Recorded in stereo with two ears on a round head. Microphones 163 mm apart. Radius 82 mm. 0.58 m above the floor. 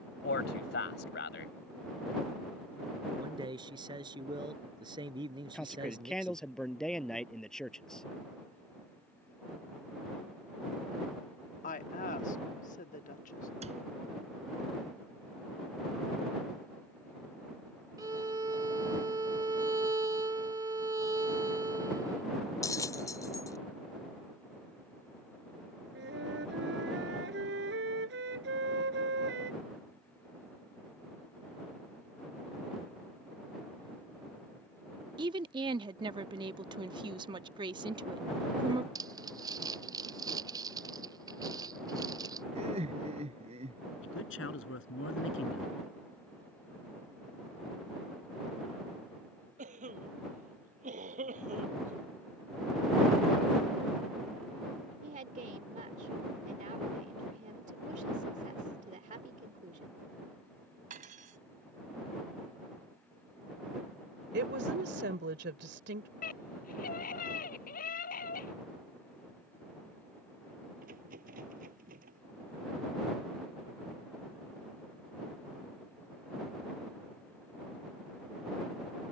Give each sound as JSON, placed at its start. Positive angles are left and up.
{"t": 0.2, "sound": "a man speaking", "side_deg": 65}
{"t": 3.2, "sound": "a man speaking", "side_deg": -25}
{"t": 5.5, "sound": "a man speaking", "side_deg": 5}
{"t": 11.6, "sound": "a woman speaking", "side_deg": 45}
{"t": 13.6, "sound": "a cupboard door", "side_deg": -35}
{"t": 18.0, "sound": "a violin", "side_deg": -20}
{"t": 22.6, "sound": "a bell", "side_deg": 20}
{"t": 25.9, "sound": "a flute", "side_deg": -65}
{"t": 35.2, "sound": "a woman speaking", "side_deg": -25}
{"t": 39.0, "sound": "crumpling", "side_deg": -20}
{"t": 42.5, "sound": "laughter", "side_deg": -35}
{"t": 44.0, "sound": "a man speaking", "side_deg": 75}
{"t": 49.6, "sound": "a cough", "side_deg": -40}
{"t": 55.0, "sound": "a woman speaking", "side_deg": -40}
{"t": 60.9, "sound": "cutlery clinking", "side_deg": -45}
{"t": 64.3, "sound": "a woman speaking", "side_deg": -60}
{"t": 66.2, "sound": "a scream", "side_deg": 50}
{"t": 70.8, "sound": "a rattle", "side_deg": -45}